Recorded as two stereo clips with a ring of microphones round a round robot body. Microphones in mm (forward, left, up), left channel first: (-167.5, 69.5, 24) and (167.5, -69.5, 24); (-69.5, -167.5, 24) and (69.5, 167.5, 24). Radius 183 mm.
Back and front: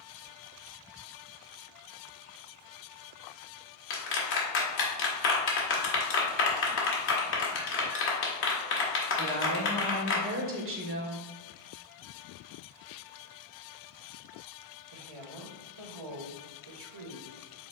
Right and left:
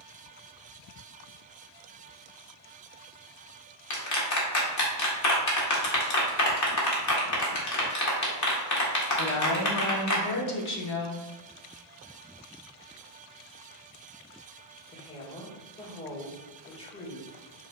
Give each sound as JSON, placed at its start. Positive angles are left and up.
{"t": 3.9, "sound": "a clap", "azimuth_deg": -150, "distance_m": 1.8}
{"t": 9.2, "sound": "a woman speaking", "azimuth_deg": -75, "distance_m": 1.3}
{"t": 14.9, "sound": "a woman speaking", "azimuth_deg": -40, "distance_m": 1.8}